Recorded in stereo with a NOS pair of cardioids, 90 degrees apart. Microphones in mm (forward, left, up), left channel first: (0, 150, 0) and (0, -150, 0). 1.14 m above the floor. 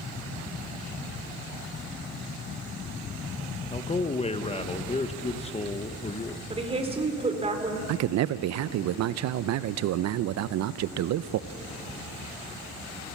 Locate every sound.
3.7 s a man speaking: 20° left, 1.0 m
6.5 s a woman speaking: 20° right, 3.5 m
7.9 s a man speaking: 65° right, 0.7 m